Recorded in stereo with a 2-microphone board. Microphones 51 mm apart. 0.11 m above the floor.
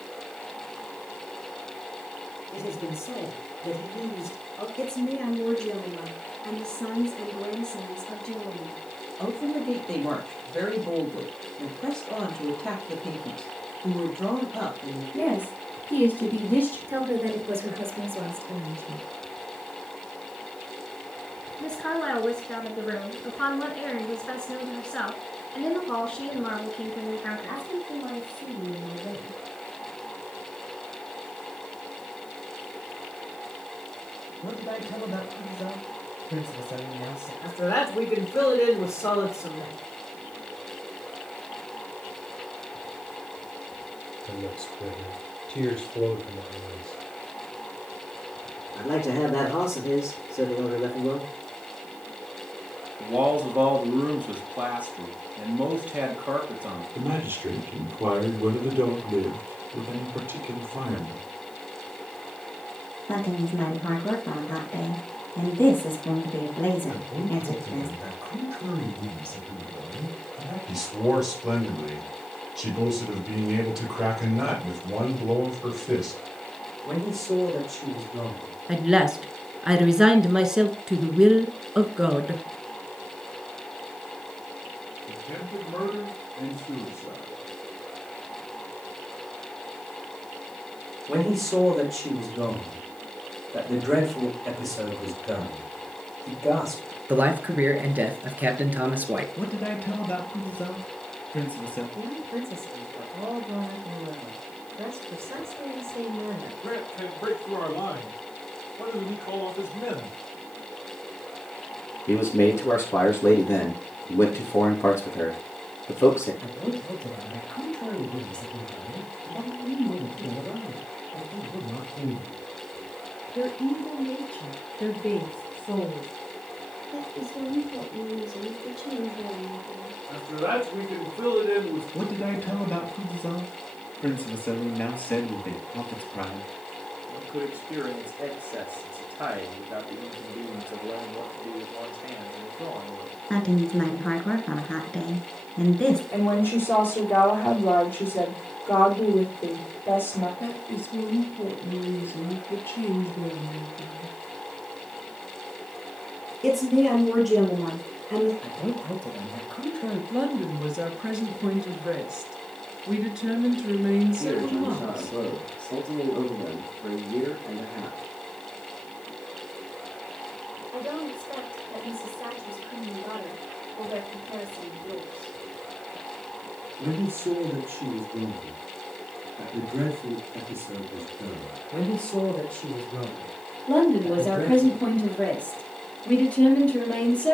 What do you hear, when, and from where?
2.5 s a man speaking: 60° left (ahead or behind), 3 m
4.8 s a woman speaking: 15° left (ahead or behind), 2 m
9.2 s a woman speaking: 15° left (ahead or behind), 3 m
15.1 s a woman speaking: 40° left (ahead or behind), 4 m
16.9 s a woman speaking: 50° right (ahead or behind), 1.7 m
21.6 s a woman speaking: 20° left (ahead or behind), 1.6 m
27.5 s a woman speaking: 50° left (ahead or behind), 5.5 m
34.4 s a man speaking: 60° left (ahead or behind), 4.5 m
37.4 s a man speaking: 75° left (ahead or behind), 4.5 m
44.3 s a man speaking: 20° left (ahead or behind), 3.5 m
48.8 s a man speaking: 60° left (ahead or behind), 3.5 m
53.0 s a man speaking: 25° right (ahead or behind), 2.5 m
57.0 s a man speaking: 45° right (ahead or behind), 3.5 m
63.1 s a woman speaking: 45° left (ahead or behind), 2.5 m
66.9 s a man speaking: 40° right (ahead or behind), 5 m
70.7 s a man speaking: 5° right (ahead or behind), 5 m
76.8 s a man speaking: 5° left (ahead or behind), 6 m
78.7 s a woman speaking: 10° right (ahead or behind), 1.1 m
85.1 s a man speaking: 70° left (ahead or behind), 3.5 m
91.1 s a man speaking: centre (ahead or behind), 6 m
97.1 s a man speaking: 35° right (ahead or behind), 1.4 m
99.4 s a man speaking: 30° left (ahead or behind), 1.8 m
102.0 s a woman speaking: 55° right (ahead or behind), 2.5 m
106.6 s a man speaking: 55° left (ahead or behind), 3.5 m
112.1 s a man speaking: 70° left (ahead or behind), 3 m
116.4 s a man speaking: 20° left (ahead or behind), 2.5 m
123.3 s a woman speaking: 30° left (ahead or behind), 1.7 m
126.9 s a woman speaking: 5° right (ahead or behind), 1.7 m
130.1 s a man speaking: 35° right (ahead or behind), 5 m
131.9 s a man speaking: 35° left (ahead or behind), 2.5 m
137.1 s a man speaking: 30° right (ahead or behind), 2.5 m
143.3 s a woman speaking: 20° left (ahead or behind), 1.3 m
146.1 s a woman speaking: 45° left (ahead or behind), 5 m
150.4 s a woman speaking: 50° left (ahead or behind), 2 m
156.4 s a woman speaking: centre (ahead or behind), 2 m
158.4 s a man speaking: 25° left (ahead or behind), 3 m
160.1 s a woman speaking: 15° right (ahead or behind), 1.7 m
164.2 s a man speaking: 20° left (ahead or behind), 5 m
170.7 s a woman speaking: 35° right (ahead or behind), 5.5 m
176.8 s a man speaking: 45° right (ahead or behind), 2 m
181.7 s a man speaking: 25° left (ahead or behind), 4.5 m
183.7 s a woman speaking: 25° left (ahead or behind), 3 m